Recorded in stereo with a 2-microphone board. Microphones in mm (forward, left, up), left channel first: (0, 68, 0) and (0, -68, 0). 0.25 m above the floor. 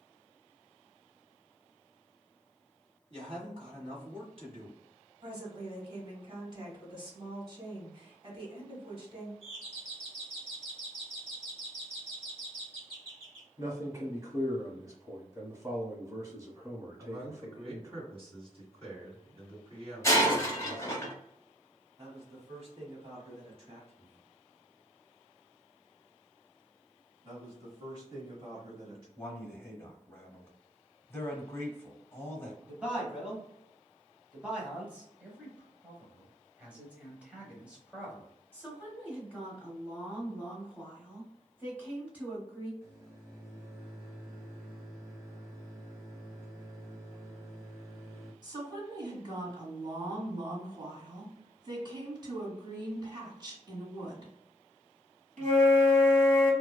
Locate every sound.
3.1 s a man speaking: 45° right (ahead or behind), 1.5 m
5.2 s a woman speaking: 40° right (ahead or behind), 1.5 m
9.4 s a doorbell: 5° left (ahead or behind), 1.8 m
13.6 s a man speaking: 25° right (ahead or behind), 1.4 m
17.0 s a man speaking: 45° right (ahead or behind), 2.0 m
20.0 s breaking glass: 25° left (ahead or behind), 0.7 m
22.0 s a man speaking: 45° right (ahead or behind), 1.5 m
27.2 s a man speaking: 35° right (ahead or behind), 1.2 m
29.2 s a man speaking: 20° left (ahead or behind), 0.9 m
32.7 s a man speaking: 10° right (ahead or behind), 1.1 m
35.2 s a man speaking: 10° right (ahead or behind), 0.9 m
38.5 s a woman speaking: 10° right (ahead or behind), 1.1 m
42.8 s a microwave: 25° right (ahead or behind), 0.9 m
48.4 s a woman speaking: 35° right (ahead or behind), 1.6 m
55.4 s a flute: 65° right (ahead or behind), 1.7 m